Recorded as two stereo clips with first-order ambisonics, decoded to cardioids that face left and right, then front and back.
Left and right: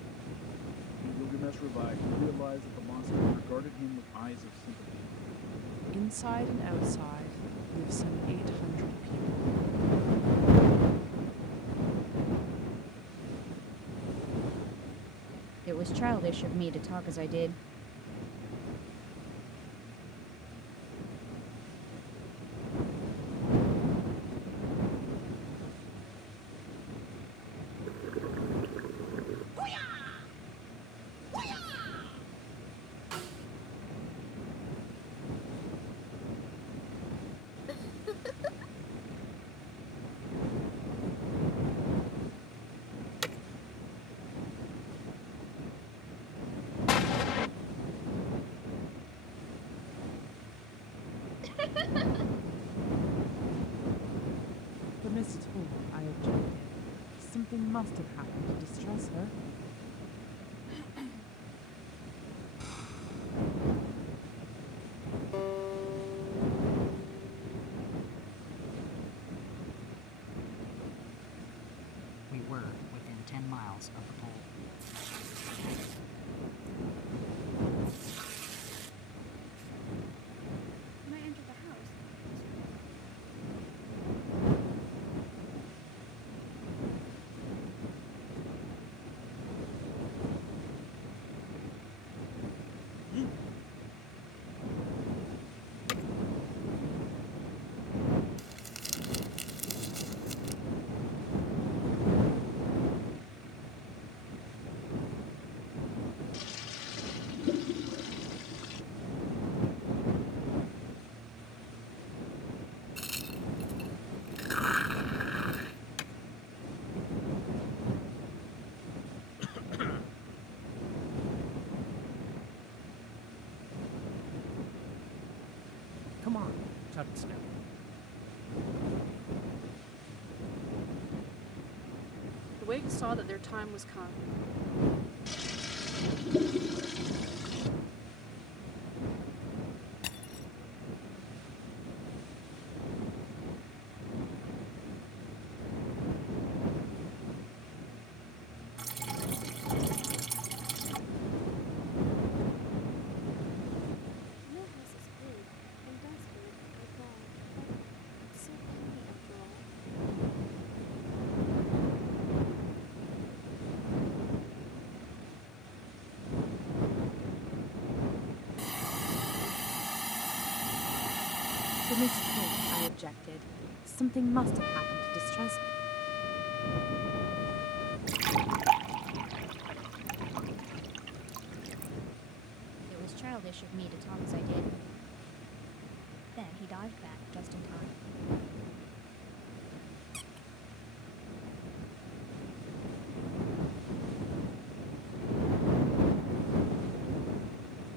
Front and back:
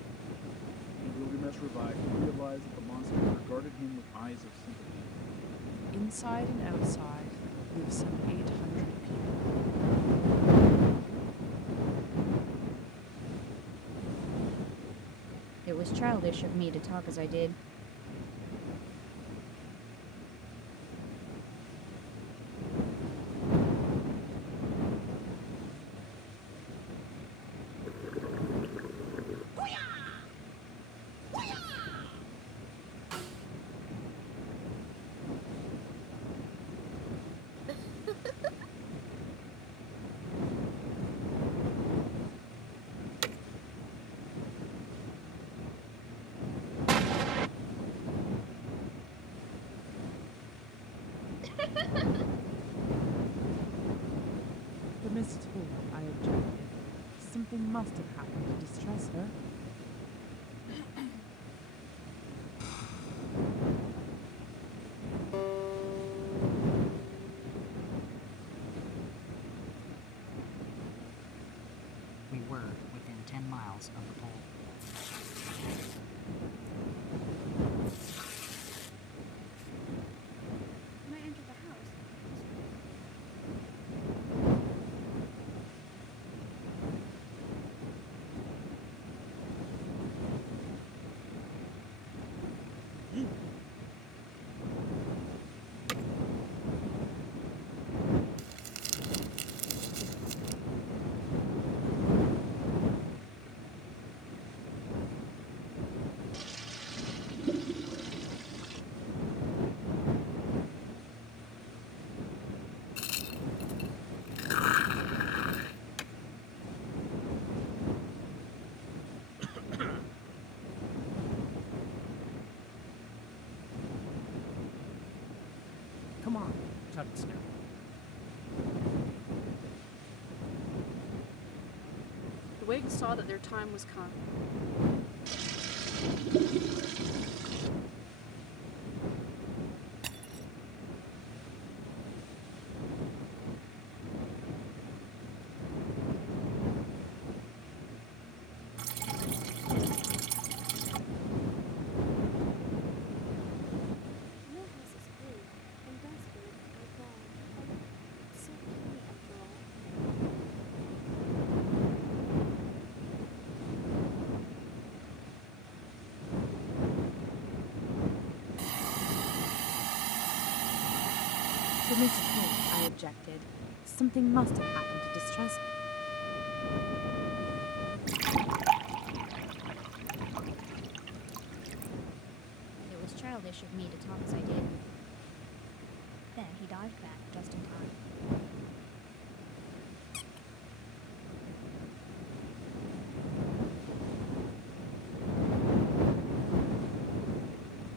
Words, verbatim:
When Gilgamesh revived, he realized that the monster regarded him with eyes of sympathy. Inside and outside live some eight hundred people. It was childish of me to talk as I did. But Missus Full, I objected. Something must have happened to distress her. We were within ten miles of the pole. Come on, shouted Snow. The Whigs saw that their time was come. For Missus Full, I objected. Something must have happened to distress her. It was childish of me to talk as I did. Then he dived back just in time.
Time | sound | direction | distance
1.0 | a man speaking | 70° left | ?
5.9 | a woman speaking | 85° right | ?
15.7 | a woman speaking | 150° right | ?
27.9 | boiling | 75° right | ?
29.6 | a shout | 150° right | ?
33.1 | a snare drum | 130° right | ?
37.7 | a giggle | 155° left | ?
43.2 | hammering | 175° right | ?
46.9 | an explosion | 135° left | ?
51.4 | laughter | 135° right | ?
55.0 | a woman speaking | 105° left | ?
60.7 | throat clearing | 5° left | ?
62.6 | an explosion | 5° left | ?
65.3 | a guitar | 40° left | ?
72.3 | a man speaking | 60° left | ?
74.8 | tearing paper | 55° right | ?
81.1 | a woman speaking | 100° right | ?
93.1 | breathing | 105° left | ?
95.9 | hammering | 120° left | ?
98.4 | crumpling | 170° right | ?
106.3 | a toilet flushing | 105° left | ?
113.0 | a crack | straight ahead | ?
116.0 | hammering | 70° left | ?
119.4 | a cough | 125° left | ?
126.2 | a man speaking | 65° right | ?
132.6 | a woman speaking | 20° right | ?
135.3 | a toilet flushing | 165° left | ?
140.0 | crushing | 120° left | ?
148.8 | dripping | 160° right | ?
154.4 | a woman speaking | 95° left | ?
168.6 | a hiss | straight behind | ?
171.9 | a woman speaking | 10° left | ?
174.6 | a trumpet | 80° left | ?
178.1 | a splash | 130° right | ?
182.9 | a woman speaking | 60° right | ?
186.4 | a woman speaking | 155° right | ?
190.1 | a squeak | straight ahead | ?